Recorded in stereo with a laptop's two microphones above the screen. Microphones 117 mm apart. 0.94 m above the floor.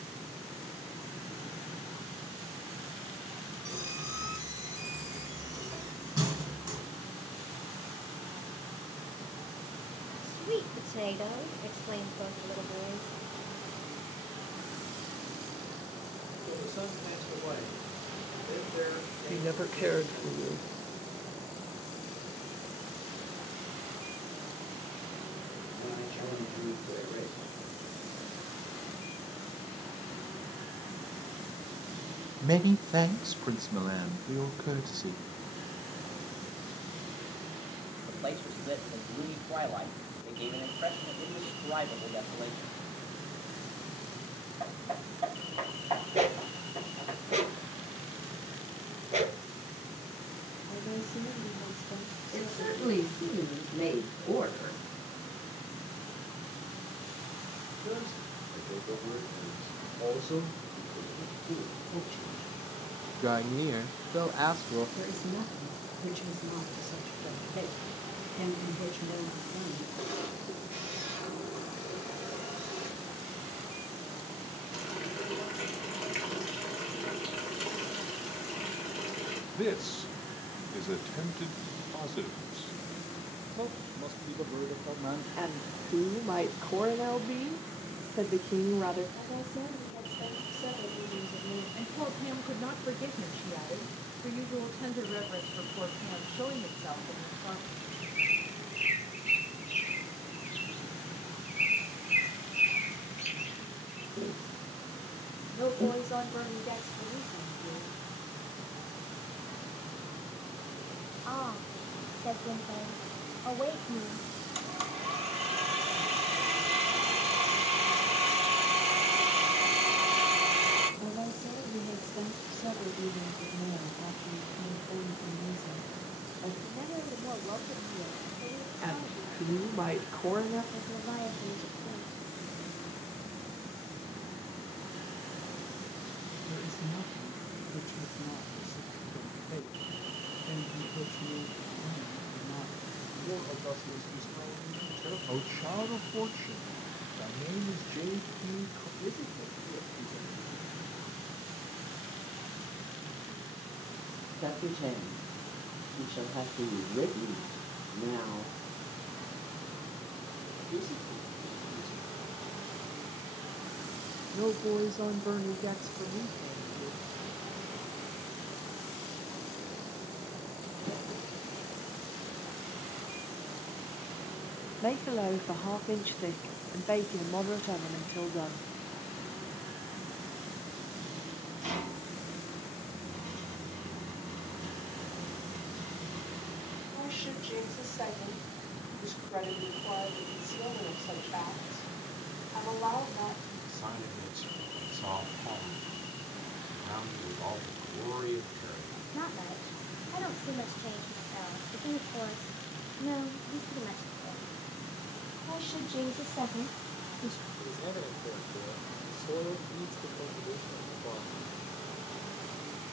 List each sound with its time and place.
3.6 s a squeak: 30° right (ahead or behind), 1.8 m
10.2 s a woman speaking: 80° right, 1.7 m
16.5 s a man speaking: 65° right (ahead or behind), 3.5 m
19.3 s a woman speaking: 10° right (ahead or behind), 1.0 m
25.7 s a man speaking: 50° right (ahead or behind), 3 m
32.4 s a man speaking: 35° right (ahead or behind), 0.6 m
38.1 s a man speaking: 45° right (ahead or behind), 2.5 m
44.6 s hammering: 50° right (ahead or behind), 2.5 m
46.1 s a dog barking: 70° right (ahead or behind), 1.3 m
50.7 s a woman speaking: 25° left (ahead or behind), 2.0 m
52.3 s a woman speaking: 25° right (ahead or behind), 3.5 m
57.7 s a man speaking: 70° right (ahead or behind), 4 m
63.2 s a man speaking: 30° right (ahead or behind), 0.6 m
65.0 s a man speaking: 80° right, 2.5 m
70.0 s a camera shutter: 15° right (ahead or behind), 3.5 m
74.7 s a running tap: 5° right (ahead or behind), 2.5 m
79.5 s a man speaking: centre (ahead or behind), 0.9 m
83.5 s a man speaking: 45° right (ahead or behind), 1.0 m
85.4 s a woman speaking: 15° right (ahead or behind), 0.7 m
89.2 s a woman speaking: 25° right (ahead or behind), 3 m
91.7 s a woman speaking: 15° right (ahead or behind), 1.1 m
97.7 s a bird: 75° left (ahead or behind), 1.7 m
104.2 s tapping: 65° right (ahead or behind), 4.5 m
105.5 s a woman speaking: 20° left (ahead or behind), 2.5 m
111.2 s a woman speaking: centre (ahead or behind), 0.9 m
114.5 s a blender: 55° right (ahead or behind), 2.5 m
121.0 s a woman speaking: 45° right (ahead or behind), 3.5 m
126.6 s a woman speaking: 35° right (ahead or behind), 1.2 m
128.8 s a woman speaking: 10° right (ahead or behind), 0.7 m
130.7 s a woman speaking: 25° left (ahead or behind), 1.3 m
136.5 s a man speaking: 25° left (ahead or behind), 0.9 m
143.2 s a man speaking: 25° right (ahead or behind), 1.2 m
145.3 s a man speaking: 20° right (ahead or behind), 0.8 m
149.0 s a man speaking: 45° left (ahead or behind), 0.7 m
154.4 s a woman speaking: 35° right (ahead or behind), 1.3 m
160.7 s a man speaking: 40° right (ahead or behind), 3 m
164.3 s a woman speaking: 35° right (ahead or behind), 0.7 m
170.6 s a splash: 35° right (ahead or behind), 3.5 m
174.8 s a woman speaking: 15° left (ahead or behind), 0.5 m
181.6 s a rattle: 85° right, 3 m
186.9 s a woman speaking: 15° right (ahead or behind), 4.5 m
193.7 s a man speaking: 40° right (ahead or behind), 2.5 m
199.1 s a woman speaking: 20° left (ahead or behind), 1.4 m
205.5 s a woman speaking: centre (ahead or behind), 1.4 m
207.6 s a man speaking: 35° left (ahead or behind), 1.0 m